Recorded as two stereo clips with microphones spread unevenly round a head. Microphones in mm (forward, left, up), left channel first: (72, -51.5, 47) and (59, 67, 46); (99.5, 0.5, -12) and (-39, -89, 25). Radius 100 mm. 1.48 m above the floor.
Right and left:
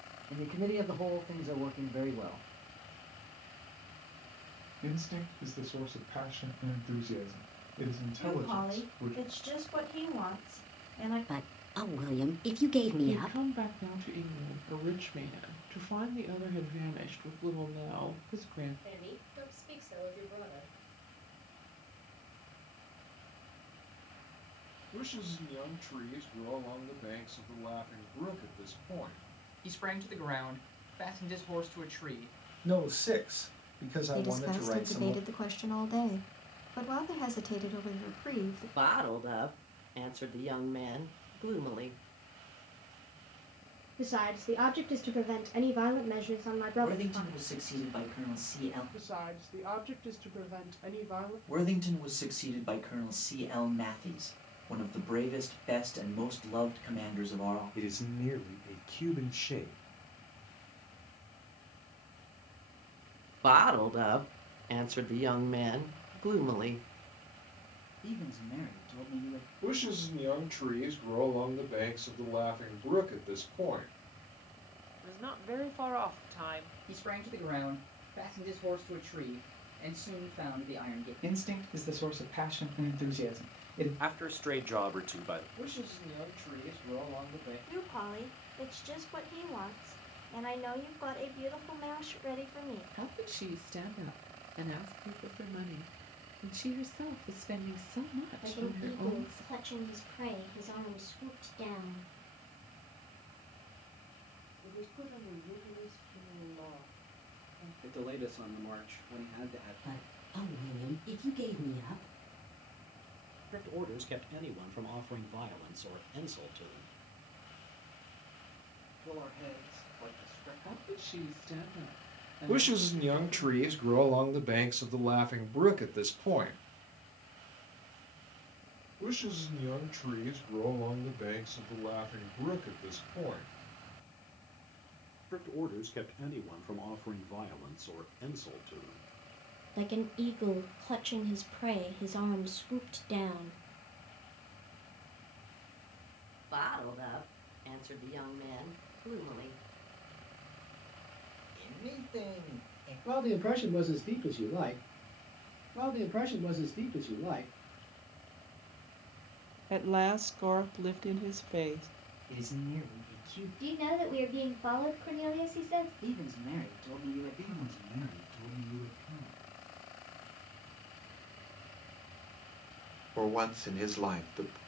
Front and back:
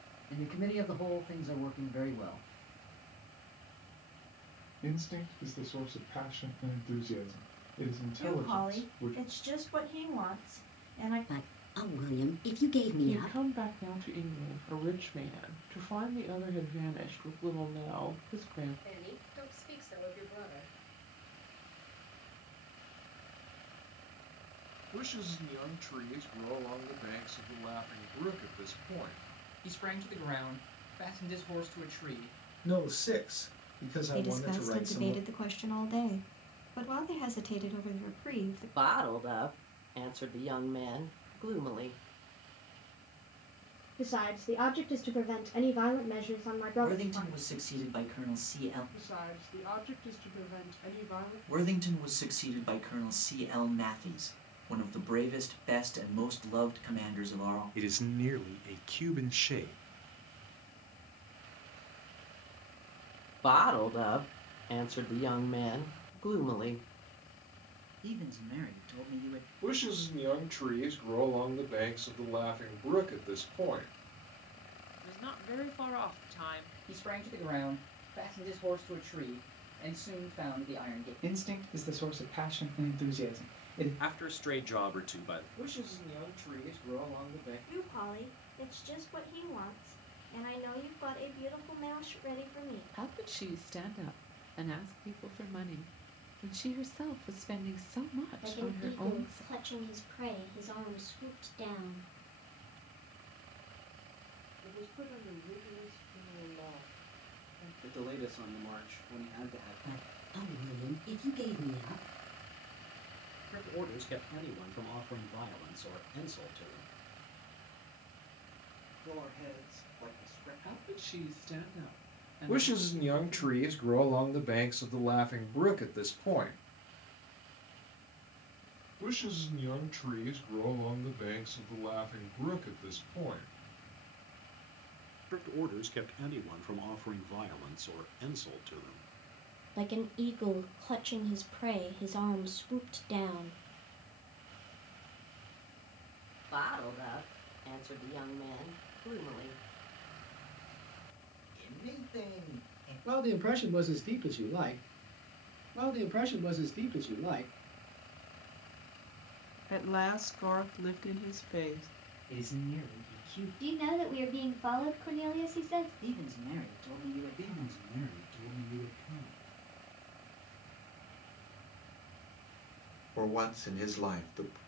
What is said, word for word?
In the committee of the whole, things are working very well. Instinct is the source of passion and enthusiasm. It is intelligence. No, Polly, which it's just what he wants, and I... But, oh, William, if you gave me up... He'd come back down to England, a rich man. To find the other had vanished with little Nell, his grand... Annie, don't speak so of your brother. Bushes and young trees grow along the banks of the Laughing Brook at this point. He sprang to the ground, fastened his horse to a tree. No, six, because I they wanted to write some... They discussed and debated the question all day. But while they hesitated over the reprieve... The bottled up, answered the young man, gloomily. Besides, the object is to prevent any violent measures on my brother's Worthington part. was succeeded by Colonel C L Besides, the object is to prevent any violent... Worthington was succeeded by Colonel C L Matthews, one of the bravest, best, and most loved commanders of our army. It is nearly a cube in shape. Bottled up, answered the young man, gloomily. Evans and Mary told me you would... Bushes and young trees grow along the banks of the Laughing Brook at this point. It was not very far off the time. He sprang to the ground, fastened his horse to a tree, and soon found the iron gate. Instinct is the source of passion and enthusiasm. It... After a stray job or two by the... Bushes and young trees grow along the bank... You, Polly, it's just what he wants, and I know you've got a beautiful mash ready for me. How could she stand up and ask people for money when she herself was spending so much like on her own... Like an eagle clutching his prey, his arm swooped down. It was put under rigorous human law. It delayed us on the march when he had to have... But, oh, William, if you gave me up... Strict orders kept anyone from offering violence or insult to them. Fill our heads like a spectre. How could she stand up? And bushes and young trees grow along the banks of the Laughing Brook at this point. Bushes and young trees grow along the banks of the Laughing Brook at this point. Strict orders kept anyone from offering violence or insult to them. Like an eagle clutching his prey, his arm swooped down. Bottled up, answered the young man, gloomily. Anything. Well, the impression was as deep as you like. Well, the impression was as deep as you like. At last, Garth lifted his face. It is nearly a cube. Do you know that we are being followed, Cornelius? He said. Evans and Mary told me you had come. Evans and Mary told me you had come. For once in his life, the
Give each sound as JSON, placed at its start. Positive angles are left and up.
{"t": 0.3, "sound": "a man speaking", "azimuth_deg": 55, "distance_m": 1.0}
{"t": 4.8, "sound": "a man speaking", "azimuth_deg": 85, "distance_m": 1.3}
{"t": 8.2, "sound": "a woman speaking", "azimuth_deg": -175, "distance_m": 2.0}
{"t": 11.3, "sound": "a woman speaking", "azimuth_deg": 15, "distance_m": 0.6}
{"t": 13.1, "sound": "a woman speaking", "azimuth_deg": 135, "distance_m": 0.8}
{"t": 18.8, "sound": "a woman speaking", "azimuth_deg": 75, "distance_m": 2.5}
{"t": 24.9, "sound": "a man speaking", "azimuth_deg": -150, "distance_m": 1.5}
{"t": 29.6, "sound": "a man speaking", "azimuth_deg": -5, "distance_m": 1.4}
{"t": 32.6, "sound": "a man speaking", "azimuth_deg": 25, "distance_m": 1.5}
{"t": 34.1, "sound": "a woman speaking", "azimuth_deg": -25, "distance_m": 1.0}
{"t": 38.8, "sound": "a woman speaking", "azimuth_deg": 145, "distance_m": 0.6}
{"t": 44.0, "sound": "a woman speaking", "azimuth_deg": 100, "distance_m": 0.5}
{"t": 46.8, "sound": "a man speaking", "azimuth_deg": 180, "distance_m": 1.9}
{"t": 48.9, "sound": "a woman speaking", "azimuth_deg": 45, "distance_m": 0.6}
{"t": 51.5, "sound": "a man speaking", "azimuth_deg": -165, "distance_m": 1.6}
{"t": 57.8, "sound": "a man speaking", "azimuth_deg": -155, "distance_m": 0.5}
{"t": 63.4, "sound": "a woman speaking", "azimuth_deg": 95, "distance_m": 0.6}
{"t": 68.0, "sound": "a man speaking", "azimuth_deg": -145, "distance_m": 1.5}
{"t": 69.6, "sound": "a man speaking", "azimuth_deg": 135, "distance_m": 2.5}
{"t": 75.0, "sound": "a woman speaking", "azimuth_deg": 25, "distance_m": 0.6}
{"t": 76.9, "sound": "a man speaking", "azimuth_deg": 140, "distance_m": 1.0}
{"t": 81.2, "sound": "a man speaking", "azimuth_deg": 140, "distance_m": 1.2}
{"t": 84.0, "sound": "a man speaking", "azimuth_deg": 25, "distance_m": 0.7}
{"t": 85.6, "sound": "a man speaking", "azimuth_deg": 135, "distance_m": 1.5}
{"t": 87.7, "sound": "a woman speaking", "azimuth_deg": 5, "distance_m": 1.0}
{"t": 92.9, "sound": "a woman speaking", "azimuth_deg": 130, "distance_m": 0.6}
{"t": 98.4, "sound": "a woman speaking", "azimuth_deg": 150, "distance_m": 2.0}
{"t": 104.6, "sound": "a woman speaking", "azimuth_deg": 150, "distance_m": 2.0}
{"t": 107.8, "sound": "a man speaking", "azimuth_deg": 145, "distance_m": 1.5}
{"t": 109.8, "sound": "a woman speaking", "azimuth_deg": 160, "distance_m": 3.0}
{"t": 113.5, "sound": "a man speaking", "azimuth_deg": 75, "distance_m": 0.8}
{"t": 118.9, "sound": "a man speaking", "azimuth_deg": 155, "distance_m": 2.5}
{"t": 120.6, "sound": "a woman speaking", "azimuth_deg": 160, "distance_m": 1.3}
{"t": 122.5, "sound": "a man speaking", "azimuth_deg": 80, "distance_m": 0.7}
{"t": 129.0, "sound": "a man speaking", "azimuth_deg": 145, "distance_m": 3.5}
{"t": 135.3, "sound": "a man speaking", "azimuth_deg": -155, "distance_m": 0.6}
{"t": 139.8, "sound": "a woman speaking", "azimuth_deg": 145, "distance_m": 0.6}
{"t": 146.5, "sound": "a woman speaking", "azimuth_deg": 100, "distance_m": 1.4}
{"t": 151.6, "sound": "a man speaking", "azimuth_deg": 50, "distance_m": 1.7}
{"t": 153.1, "sound": "a man speaking", "azimuth_deg": -170, "distance_m": 1.2}
{"t": 155.8, "sound": "a man speaking", "azimuth_deg": 175, "distance_m": 1.0}
{"t": 159.7, "sound": "a woman speaking", "azimuth_deg": 60, "distance_m": 0.5}
{"t": 162.3, "sound": "a man speaking", "azimuth_deg": 35, "distance_m": 1.6}
{"t": 163.6, "sound": "a woman speaking", "azimuth_deg": 125, "distance_m": 2.5}
{"t": 166.0, "sound": "a man speaking", "azimuth_deg": 135, "distance_m": 2.0}
{"t": 167.4, "sound": "a man speaking", "azimuth_deg": 150, "distance_m": 3.5}
{"t": 173.2, "sound": "a man speaking", "azimuth_deg": 15, "distance_m": 1.3}